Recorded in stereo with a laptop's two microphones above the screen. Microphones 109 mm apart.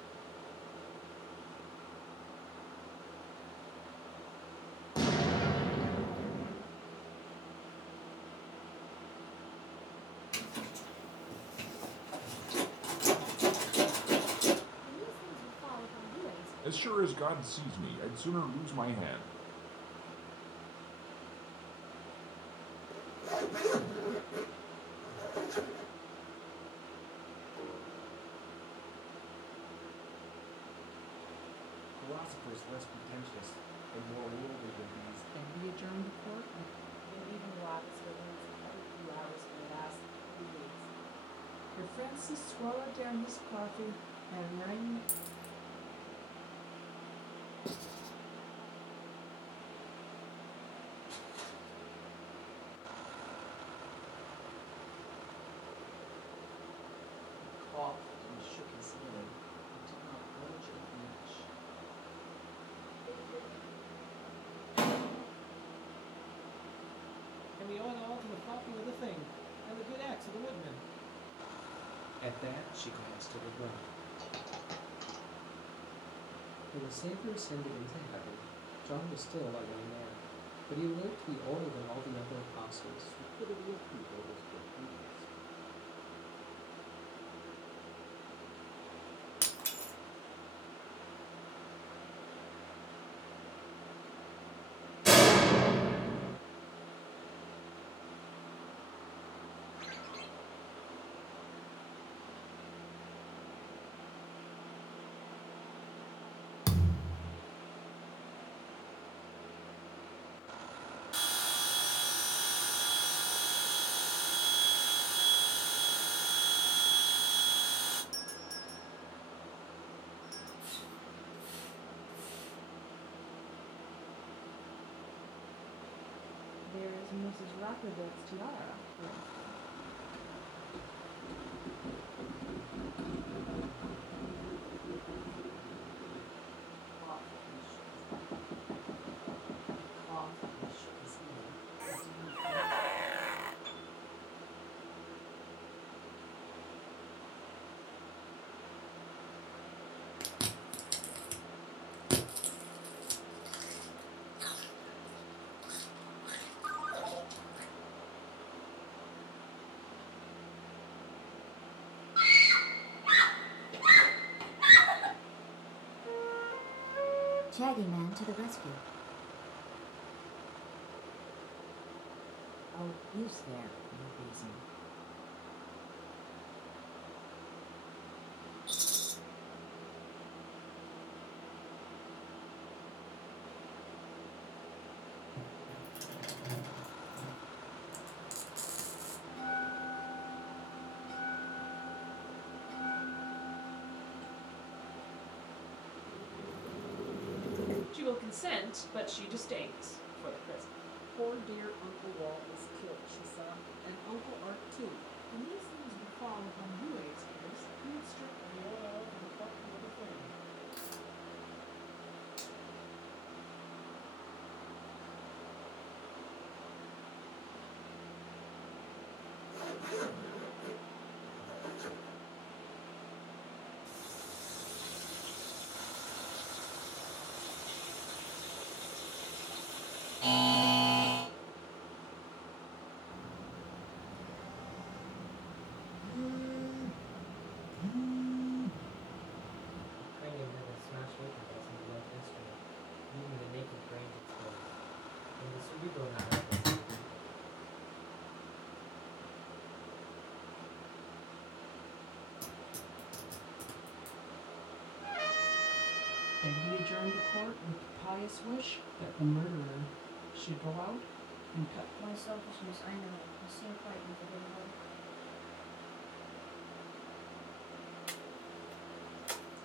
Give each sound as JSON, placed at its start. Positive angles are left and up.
{"t": 5.0, "sound": "an explosion", "side_deg": 40, "distance_m": 0.8}
{"t": 10.3, "sound": "a zipper", "side_deg": 30, "distance_m": 1.5}
{"t": 14.9, "sound": "a woman speaking", "side_deg": 35, "distance_m": 0.5}
{"t": 16.6, "sound": "a man speaking", "side_deg": -45, "distance_m": 0.7}
{"t": 22.9, "sound": "a zipper", "side_deg": 30, "distance_m": 1.0}
{"t": 27.5, "sound": "a piano", "side_deg": 35, "distance_m": 1.4}
{"t": 32.0, "sound": "a man speaking", "side_deg": -50, "distance_m": 0.8}
{"t": 35.3, "sound": "a woman speaking", "side_deg": -40, "distance_m": 0.6}
{"t": 37.0, "sound": "a woman speaking", "side_deg": 55, "distance_m": 1.3}
{"t": 41.8, "sound": "a woman speaking", "side_deg": -40, "distance_m": 1.1}
{"t": 45.1, "sound": "a dropped coin", "side_deg": 55, "distance_m": 0.5}
{"t": 47.6, "sound": "writing", "side_deg": 55, "distance_m": 1.2}
{"t": 51.1, "sound": "crushing", "side_deg": 60, "distance_m": 2.5}
{"t": 57.4, "sound": "a woman speaking", "side_deg": -10, "distance_m": 1.4}
{"t": 63.1, "sound": "a door slam", "side_deg": 60, "distance_m": 1.1}
{"t": 67.6, "sound": "a man speaking", "side_deg": 0, "distance_m": 0.7}
{"t": 72.2, "sound": "a man speaking", "side_deg": 75, "distance_m": 1.1}
{"t": 74.2, "sound": "a dropped coin", "side_deg": 30, "distance_m": 1.0}
{"t": 76.7, "sound": "a man speaking", "side_deg": 50, "distance_m": 1.3}
{"t": 83.0, "sound": "a man speaking", "side_deg": -45, "distance_m": 0.7}
{"t": 89.4, "sound": "breaking glass", "side_deg": 20, "distance_m": 0.7}
{"t": 95.0, "sound": "a door slam", "side_deg": 5, "distance_m": 1.2}
{"t": 99.8, "sound": "a ringtone", "side_deg": 75, "distance_m": 1.6}
{"t": 106.7, "sound": "a thud", "side_deg": 30, "distance_m": 0.7}
{"t": 111.1, "sound": "a bell", "side_deg": 5, "distance_m": 0.9}
{"t": 118.1, "sound": "a doorbell", "side_deg": 30, "distance_m": 1.4}
{"t": 120.6, "sound": "a splash", "side_deg": 45, "distance_m": 2.0}
{"t": 126.7, "sound": "a woman speaking", "side_deg": -50, "distance_m": 0.5}
{"t": 129.8, "sound": "cutlery clinking", "side_deg": 50, "distance_m": 1.4}
{"t": 136.7, "sound": "a woman speaking", "side_deg": 65, "distance_m": 1.5}
{"t": 138.1, "sound": "knocking", "side_deg": 60, "distance_m": 1.4}
{"t": 139.8, "sound": "a woman speaking", "side_deg": 0, "distance_m": 1.9}
{"t": 141.8, "sound": "a squeak", "side_deg": -25, "distance_m": 0.5}
{"t": 143.6, "sound": "a piano", "side_deg": 30, "distance_m": 1.6}
{"t": 150.2, "sound": "chewing", "side_deg": -45, "distance_m": 0.7}
{"t": 156.6, "sound": "a ringtone", "side_deg": -5, "distance_m": 0.9}
{"t": 162.2, "sound": "a scream", "side_deg": -50, "distance_m": 1.0}
{"t": 166.1, "sound": "a flute", "side_deg": 25, "distance_m": 0.8}
{"t": 167.5, "sound": "a woman speaking", "side_deg": 30, "distance_m": 0.5}
{"t": 172.7, "sound": "a woman speaking", "side_deg": -15, "distance_m": 0.6}
{"t": 178.7, "sound": "a rattle", "side_deg": -40, "distance_m": 0.9}
{"t": 185.4, "sound": "dripping", "side_deg": -35, "distance_m": 2.5}
{"t": 187.9, "sound": "frying", "side_deg": -30, "distance_m": 0.6}
{"t": 189.3, "sound": "a bell", "side_deg": 50, "distance_m": 2.5}
{"t": 196.1, "sound": "boiling", "side_deg": 65, "distance_m": 0.7}
{"t": 197.9, "sound": "a woman speaking", "side_deg": 0, "distance_m": 1.2}
{"t": 201.2, "sound": "a woman speaking", "side_deg": -50, "distance_m": 0.9}
{"t": 205.3, "sound": "a woman speaking", "side_deg": -35, "distance_m": 1.7}
{"t": 208.4, "sound": "a man speaking", "side_deg": 25, "distance_m": 2.0}
{"t": 210.7, "sound": "a pop", "side_deg": 40, "distance_m": 2.0}
{"t": 212.4, "sound": "a finger snap", "side_deg": 45, "distance_m": 2.5}
{"t": 219.2, "sound": "a zipper", "side_deg": 65, "distance_m": 1.8}
{"t": 223.8, "sound": "a running tap", "side_deg": -40, "distance_m": 2.0}
{"t": 230.2, "sound": "a buzzer", "side_deg": 45, "distance_m": 2.5}
{"t": 233.1, "sound": "a phone buzzing", "side_deg": -45, "distance_m": 1.4}
{"t": 240.0, "sound": "a man speaking", "side_deg": -55, "distance_m": 1.7}
{"t": 246.2, "sound": "a zipper", "side_deg": 45, "distance_m": 0.8}
{"t": 252.4, "sound": "tearing paper", "side_deg": -45, "distance_m": 1.3}
{"t": 255.0, "sound": "a trumpet", "side_deg": 30, "distance_m": 0.9}
{"t": 256.4, "sound": "a woman speaking", "side_deg": -55, "distance_m": 2.0}
{"t": 262.0, "sound": "a woman speaking", "side_deg": 40, "distance_m": 2.5}
{"t": 268.1, "sound": "breathing", "side_deg": -15, "distance_m": 0.7}